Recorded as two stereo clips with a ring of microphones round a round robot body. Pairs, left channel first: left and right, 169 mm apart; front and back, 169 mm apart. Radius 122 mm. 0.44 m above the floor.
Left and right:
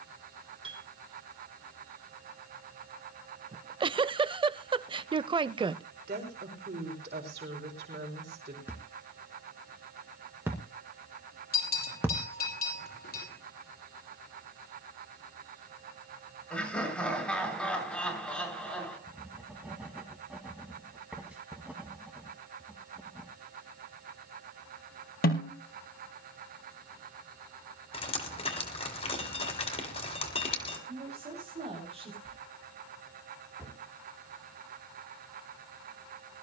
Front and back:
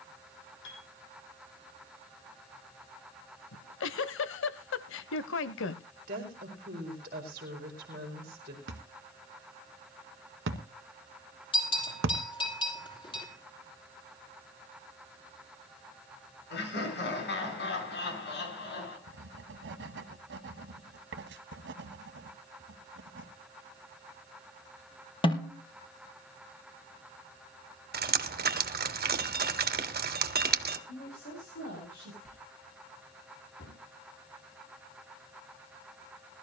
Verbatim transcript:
You're quite good. Death approved of Sir Richmond's de- You are so slow. She's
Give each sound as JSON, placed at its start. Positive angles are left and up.
{"t": 0.6, "sound": "a piano", "azimuth_deg": -30, "distance_m": 4.0}
{"t": 3.5, "sound": "a giggle", "azimuth_deg": -25, "distance_m": 0.5}
{"t": 6.1, "sound": "a woman speaking", "azimuth_deg": -130, "distance_m": 4.5}
{"t": 8.7, "sound": "a thud", "azimuth_deg": -170, "distance_m": 1.2}
{"t": 11.5, "sound": "a bell", "azimuth_deg": 60, "distance_m": 6.5}
{"t": 16.5, "sound": "laughter", "azimuth_deg": 5, "distance_m": 8.0}
{"t": 19.1, "sound": "writing", "azimuth_deg": -175, "distance_m": 1.2}
{"t": 25.2, "sound": "a snare drum", "azimuth_deg": 60, "distance_m": 2.5}
{"t": 27.9, "sound": "dripping", "azimuth_deg": 155, "distance_m": 1.6}
{"t": 30.9, "sound": "a woman speaking", "azimuth_deg": -40, "distance_m": 7.0}
{"t": 32.2, "sound": "a sliding door", "azimuth_deg": 40, "distance_m": 2.5}
{"t": 33.6, "sound": "a cupboard door", "azimuth_deg": -15, "distance_m": 9.0}